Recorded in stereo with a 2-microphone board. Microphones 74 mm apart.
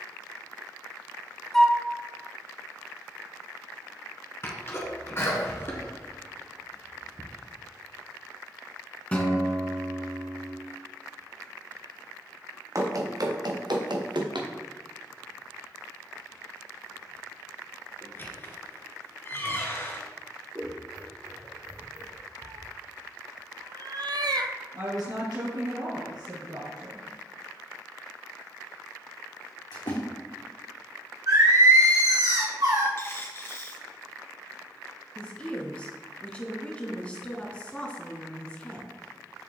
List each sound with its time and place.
1.5 s a flute: 5° left (ahead or behind), 0.5 m
4.4 s a sneeze: 35° left (ahead or behind), 1.7 m
9.1 s a guitar: 15° left (ahead or behind), 1.2 m
12.8 s running footsteps: 45° right (ahead or behind), 1.7 m; by 14.5 s 85° right, 1.8 m
18.0 s a squeak: 30° left (ahead or behind), 1.1 m
20.6 s scissors: 45° right (ahead or behind), 1.5 m
22.4 s a cat meowing: 70° right (ahead or behind), 0.7 m
24.7 s a woman speaking: 60° right (ahead or behind), 2.5 m
29.7 s a splash: 70° left (ahead or behind), 3 m
31.3 s singing: 60° right (ahead or behind), 3 m
33.0 s a dropped coin: 30° left (ahead or behind), 1.5 m
35.1 s a woman speaking: 15° left (ahead or behind), 1.2 m